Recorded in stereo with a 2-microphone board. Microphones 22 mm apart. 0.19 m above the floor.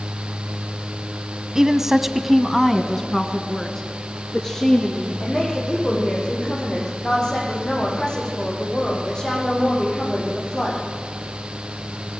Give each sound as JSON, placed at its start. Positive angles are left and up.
{"t": 1.6, "sound": "a woman speaking", "side_deg": -30, "distance_m": 1.3}
{"t": 5.2, "sound": "a woman speaking", "side_deg": 35, "distance_m": 8.0}